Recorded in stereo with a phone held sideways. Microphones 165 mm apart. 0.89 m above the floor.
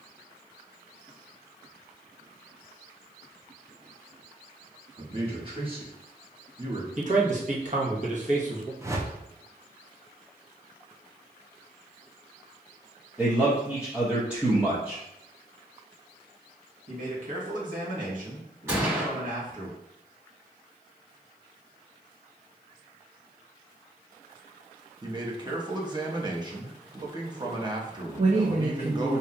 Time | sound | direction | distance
5.0 | a man speaking | 35° right (ahead or behind) | 1.3 m
7.0 | a man speaking | 50° right (ahead or behind) | 1.0 m
8.8 | a whoosh | 20° right (ahead or behind) | 0.5 m
13.2 | a man speaking | 10° right (ahead or behind) | 0.8 m
16.9 | a man speaking | 55° right (ahead or behind) | 1.4 m
18.7 | a gunshot | 15° right (ahead or behind) | 1.6 m
25.0 | a man speaking | 25° right (ahead or behind) | 0.8 m
28.2 | a man speaking | 45° right (ahead or behind) | 0.6 m